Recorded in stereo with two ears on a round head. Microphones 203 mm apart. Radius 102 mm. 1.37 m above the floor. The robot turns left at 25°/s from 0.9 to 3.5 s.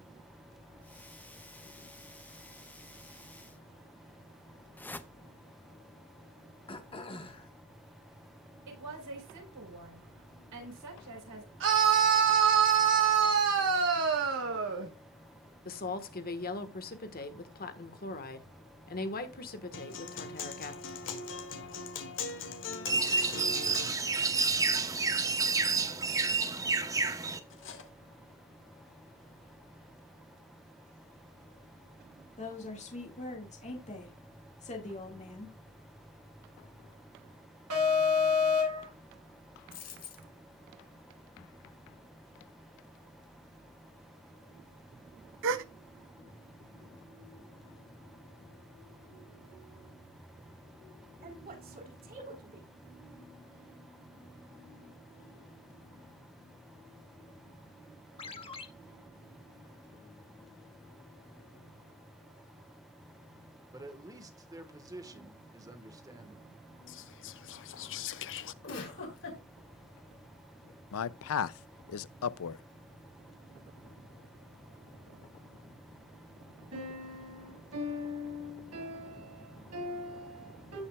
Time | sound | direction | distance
4.8 | a whoosh | 10° left (ahead or behind) | 0.6 m
6.7 | throat clearing | 25° left (ahead or behind) | 1.0 m
8.7 | a woman speaking | 85° right | 4.5 m
11.6 | a scream | 60° right (ahead or behind) | 1.3 m
15.7 | a woman speaking | 40° left (ahead or behind) | 1.4 m
19.7 | a guitar | 60° left (ahead or behind) | 1.8 m
22.9 | a bird | 15° right (ahead or behind) | 0.9 m
27.5 | cutlery clinking | 60° left (ahead or behind) | 1.6 m
32.4 | a woman speaking | 30° left (ahead or behind) | 2 m
37.7 | an alarm | 75° right (ahead or behind) | 9 m
39.7 | a dropped coin | 40° left (ahead or behind) | 2.0 m
45.4 | a gasp | 60° right (ahead or behind) | 0.7 m
51.2 | a woman speaking | 40° right (ahead or behind) | 3.5 m
58.2 | a ringtone | 25° left (ahead or behind) | 1.0 m
63.7 | a man speaking | 15° right (ahead or behind) | 1.3 m
66.9 | whispering | 55° left (ahead or behind) | 0.7 m
68.6 | a giggle | 60° left (ahead or behind) | 3.5 m
70.9 | a man speaking | 65° left (ahead or behind) | 0.5 m
76.7 | a piano | 80° right | 7 m